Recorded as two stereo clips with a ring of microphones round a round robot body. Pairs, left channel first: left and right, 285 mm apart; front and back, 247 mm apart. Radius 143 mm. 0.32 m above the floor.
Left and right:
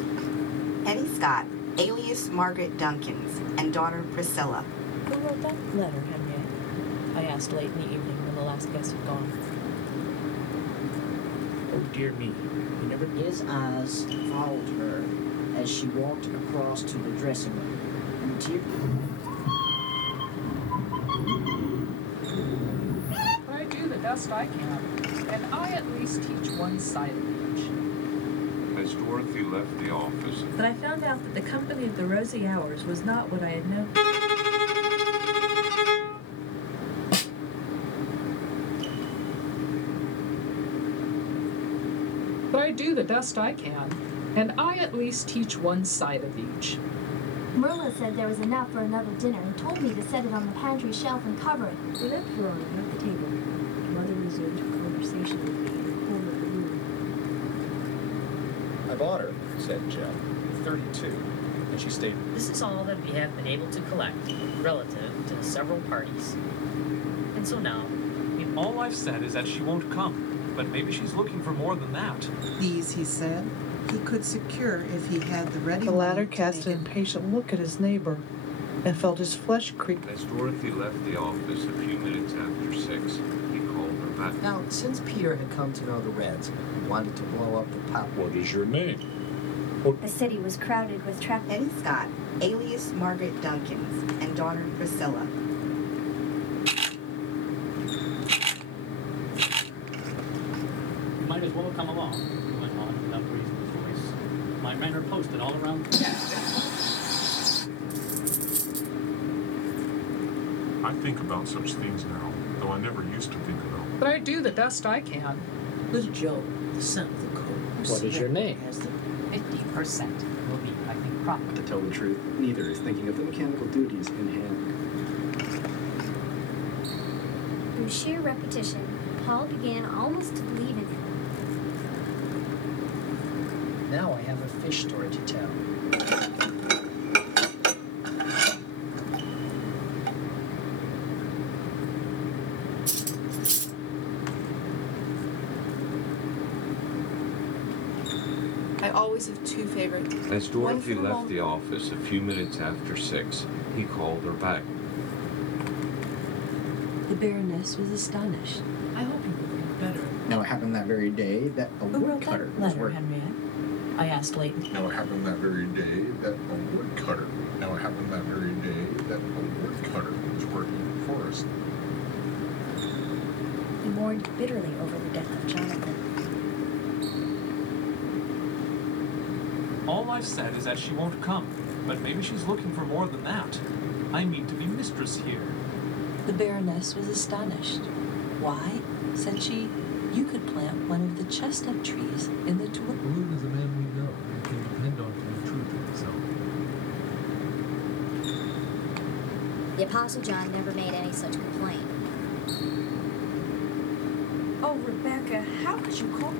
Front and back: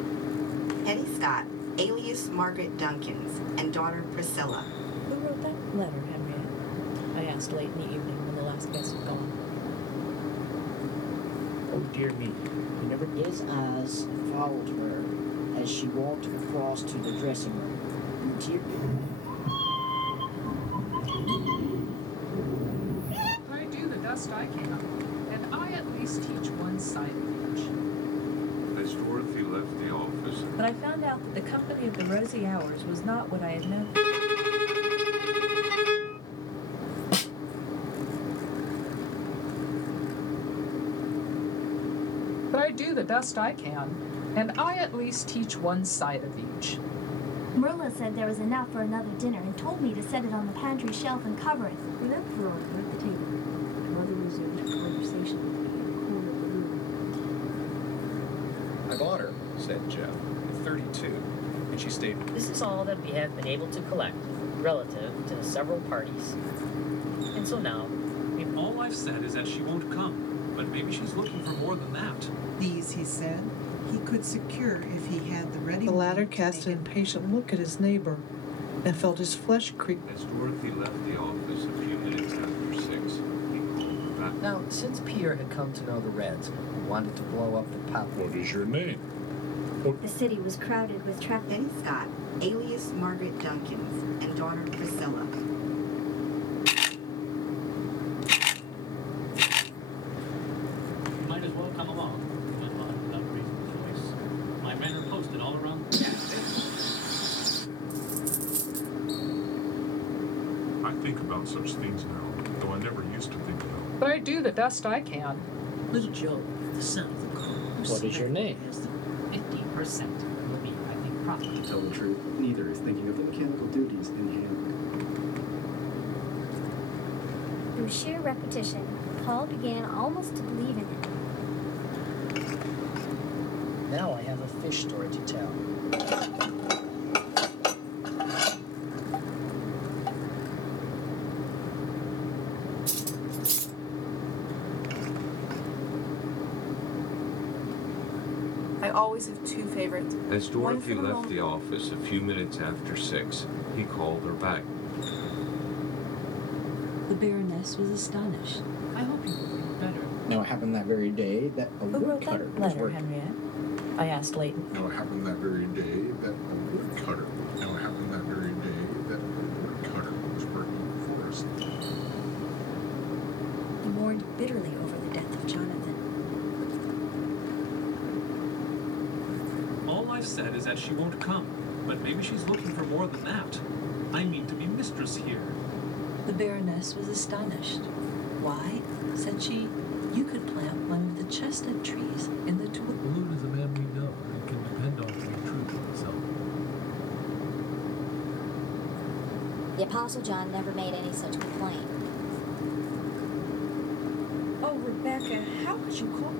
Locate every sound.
0.8 s a woman speaking: 175° left, 3 m
5.1 s a woman speaking: 140° left, 1.0 m
11.7 s a man speaking: 70° left, 1.4 m
13.2 s a man speaking: 130° left, 1.2 m
18.7 s a cat meowing: 120° left, 1.0 m
23.5 s a woman speaking: 170° right, 3 m
28.7 s a man speaking: 175° right, 2.5 m
30.6 s a woman speaking: 135° right, 1.3 m
34.0 s a violin: 100° left, 1.2 m
37.1 s a snare drum: 45° left, 1.4 m
42.5 s a woman speaking: 60° right, 1.1 m
47.6 s a woman speaking: 80° left, 2 m
52.0 s a woman speaking: 150° right, 2.5 m
58.9 s a man speaking: 25° left, 1.1 m
62.3 s a man speaking: 95° left, 1.9 m
68.6 s a man speaking: 175° right, 2.0 m
72.6 s a woman speaking: 135° right, 1.5 m
75.9 s a woman speaking: 10° left, 1.1 m
80.0 s a man speaking: straight behind, 3 m
84.4 s a man speaking: 95° left, 1.8 m
88.2 s a man speaking: 150° left, 1.1 m
90.0 s a woman speaking: 175° left, 2 m
91.5 s a woman speaking: straight behind, 2 m
96.7 s a camera shutter: 20° right, 0.6 m
101.2 s a man speaking: 170° right, 2.5 m
105.9 s a bird: 140° left, 1.2 m
107.9 s a dropped coin: 165° right, 1.8 m
110.8 s a man speaking: 175° left, 3 m
114.0 s a woman speaking: 95° left, 1.3 m
115.9 s a woman speaking: 145° right, 2.5 m
117.9 s a man speaking: 150° left, 0.9 m
119.3 s a man speaking: 170° right, 3 m
121.5 s a man speaking: straight behind, 2.5 m
127.8 s a woman speaking: 80° left, 1.8 m
133.9 s a man speaking: 110° left, 1.4 m
135.9 s dishes clattering: 70° right, 0.7 m
142.9 s cutlery clinking: 155° right, 2.5 m
148.8 s a woman speaking: 110° left, 1.2 m
150.3 s a man speaking: 40° right, 1.4 m
157.1 s a woman speaking: 145° right, 2.5 m
158.9 s a woman speaking: 160° right, 2.5 m
160.3 s a man speaking: 120° left, 1.3 m
161.9 s a woman speaking: 100° left, 2.0 m
164.7 s a man speaking: 175° left, 2.5 m
167.6 s a man speaking: 175° right, 2 m
173.8 s a woman speaking: 10° left, 1.3 m
179.9 s a man speaking: 165° right, 2.5 m
186.3 s a woman speaking: 160° left, 1.9 m
193.0 s a man speaking: 10° right, 1.6 m
199.8 s a woman speaking: 120° left, 1.1 m
204.6 s a woman speaking: 130° left, 2 m